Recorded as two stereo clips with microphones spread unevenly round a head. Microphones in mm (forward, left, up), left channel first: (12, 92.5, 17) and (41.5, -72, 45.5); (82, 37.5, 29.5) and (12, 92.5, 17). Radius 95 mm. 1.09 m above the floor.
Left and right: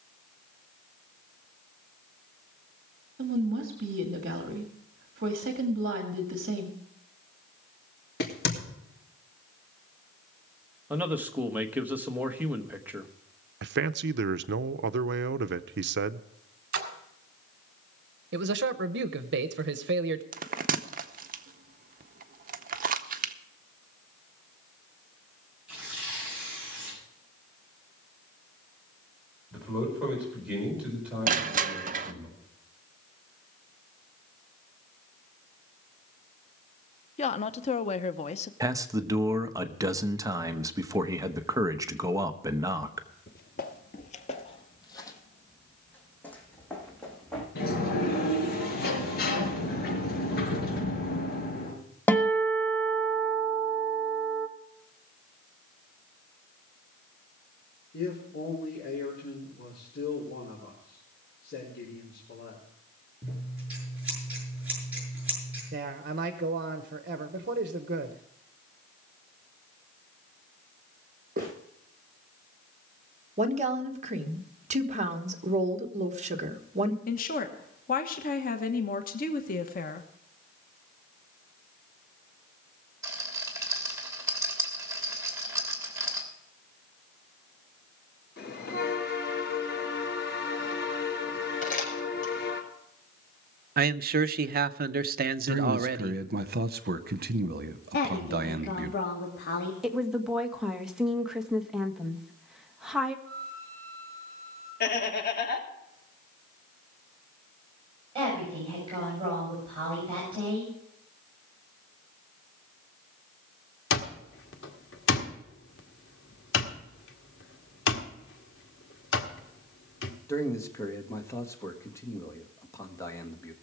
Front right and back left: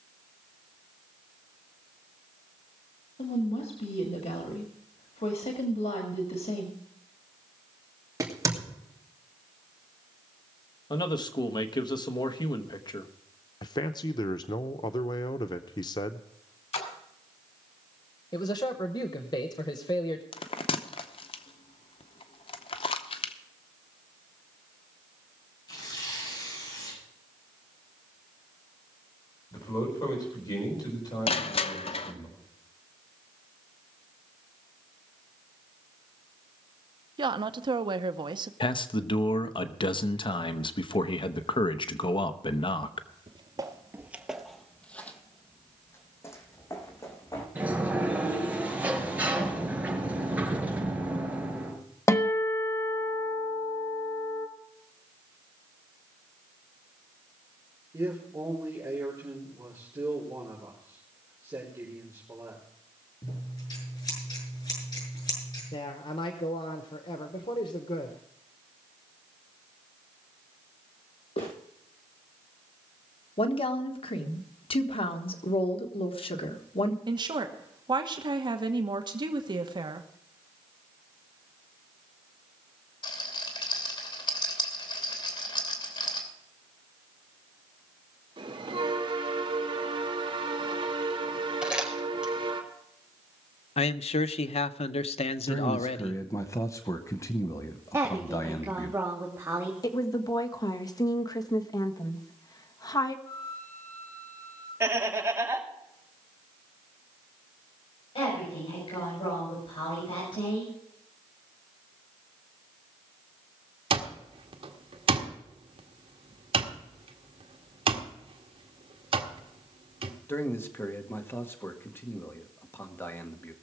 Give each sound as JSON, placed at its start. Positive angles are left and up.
{"t": 3.2, "sound": "a woman speaking", "azimuth_deg": -45, "distance_m": 1.7}
{"t": 8.2, "sound": "a crack", "azimuth_deg": 90, "distance_m": 3.0}
{"t": 10.9, "sound": "a man speaking", "azimuth_deg": 5, "distance_m": 1.3}
{"t": 13.6, "sound": "a man speaking", "azimuth_deg": -90, "distance_m": 0.5}
{"t": 16.7, "sound": "a splash", "azimuth_deg": -45, "distance_m": 2.0}
{"t": 18.3, "sound": "a man speaking", "azimuth_deg": -95, "distance_m": 0.7}
{"t": 20.3, "sound": "a bell", "azimuth_deg": -45, "distance_m": 0.8}
{"t": 25.7, "sound": "tearing paper", "azimuth_deg": 0, "distance_m": 8.0}
{"t": 29.5, "sound": "a man speaking", "azimuth_deg": 5, "distance_m": 5.0}
{"t": 31.3, "sound": "crushing", "azimuth_deg": -35, "distance_m": 0.8}
{"t": 37.2, "sound": "a woman speaking", "azimuth_deg": 140, "distance_m": 0.6}
{"t": 38.6, "sound": "a man speaking", "azimuth_deg": -10, "distance_m": 0.8}
{"t": 43.3, "sound": "footsteps", "azimuth_deg": 140, "distance_m": 1.4}
{"t": 47.5, "sound": "a sliding door", "azimuth_deg": 65, "distance_m": 4.5}
{"t": 52.1, "sound": "a guitar", "azimuth_deg": 20, "distance_m": 1.3}
{"t": 57.9, "sound": "a man speaking", "azimuth_deg": 85, "distance_m": 4.0}
{"t": 63.2, "sound": "scissors", "azimuth_deg": 0, "distance_m": 7.0}
{"t": 65.7, "sound": "a man speaking", "azimuth_deg": -55, "distance_m": 1.0}
{"t": 71.4, "sound": "footsteps", "azimuth_deg": -40, "distance_m": 8.0}
{"t": 73.4, "sound": "a woman speaking", "azimuth_deg": -30, "distance_m": 1.4}
{"t": 77.1, "sound": "a woman speaking", "azimuth_deg": 125, "distance_m": 1.2}
{"t": 83.0, "sound": "a rattle", "azimuth_deg": -5, "distance_m": 3.0}
{"t": 88.4, "sound": "a bell", "azimuth_deg": 120, "distance_m": 2.0}
{"t": 91.6, "sound": "crumpling", "azimuth_deg": 60, "distance_m": 5.0}
{"t": 93.8, "sound": "a man speaking", "azimuth_deg": -40, "distance_m": 0.6}
{"t": 95.5, "sound": "a man speaking", "azimuth_deg": -100, "distance_m": 0.8}
{"t": 97.9, "sound": "a woman speaking", "azimuth_deg": 80, "distance_m": 2.0}
{"t": 99.8, "sound": "a woman speaking", "azimuth_deg": 10, "distance_m": 1.5}
{"t": 103.2, "sound": "a flute", "azimuth_deg": 20, "distance_m": 7.0}
{"t": 104.8, "sound": "laughter", "azimuth_deg": 85, "distance_m": 3.0}
{"t": 108.2, "sound": "a woman speaking", "azimuth_deg": -20, "distance_m": 7.0}
{"t": 113.9, "sound": "an alarm clock", "azimuth_deg": 125, "distance_m": 1.6}
{"t": 120.3, "sound": "a man speaking", "azimuth_deg": 30, "distance_m": 1.8}